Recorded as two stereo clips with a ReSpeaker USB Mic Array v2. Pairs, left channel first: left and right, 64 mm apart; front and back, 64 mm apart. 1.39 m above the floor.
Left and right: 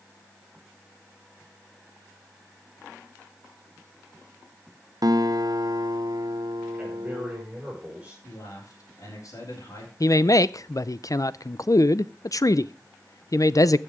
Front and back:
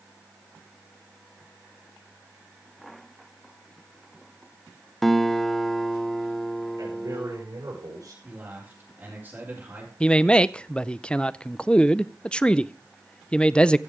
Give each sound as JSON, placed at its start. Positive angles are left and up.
{"t": 5.0, "sound": "a guitar", "azimuth_deg": -85, "distance_m": 0.9}
{"t": 6.8, "sound": "a man speaking", "azimuth_deg": -160, "distance_m": 5.0}
{"t": 8.2, "sound": "a man speaking", "azimuth_deg": 120, "distance_m": 4.5}
{"t": 10.0, "sound": "a man speaking", "azimuth_deg": 75, "distance_m": 0.5}